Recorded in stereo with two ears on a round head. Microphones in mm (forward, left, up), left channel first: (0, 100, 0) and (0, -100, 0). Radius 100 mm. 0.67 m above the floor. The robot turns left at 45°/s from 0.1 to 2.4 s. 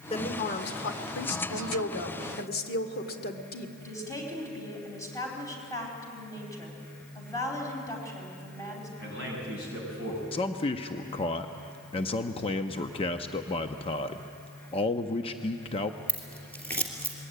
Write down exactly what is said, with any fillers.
Then the arms caught priest and dildo, and the steel hooks dug deep. It is taken to be an established fact in nature, a valid induction for man's... At length he stepped forward. Some fish were caught, and some clams were cast up by the tide, all of which eked out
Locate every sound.
0.1 s a woman speaking: 155° left, 1.6 m; by 3.7 s 50° left, 1.6 m
3.8 s a woman speaking: 15° left (ahead or behind), 4 m
9.0 s a man speaking: 45° left (ahead or behind), 6.5 m
10.3 s a man speaking: 25° left (ahead or behind), 0.6 m
16.1 s scissors: 5° left (ahead or behind), 2.5 m